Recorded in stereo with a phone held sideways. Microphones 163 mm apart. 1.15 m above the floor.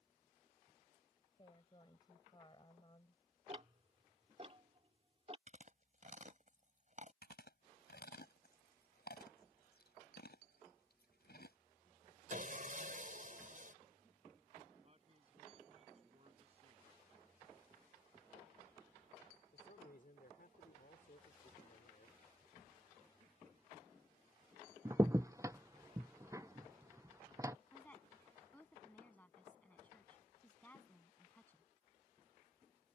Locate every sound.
1.4 s a woman speaking: 30° left (ahead or behind)
3.5 s ticking: 40° right (ahead or behind)
5.5 s chewing: 50° right (ahead or behind)
7.2 s chewing: 85° left
12.3 s sawing: 55° right (ahead or behind)
14.8 s a man speaking: 40° right (ahead or behind)
19.5 s a man speaking: 65° left (ahead or behind)
24.9 s a crack: 20° right (ahead or behind)
27.7 s a woman speaking: 10° left (ahead or behind)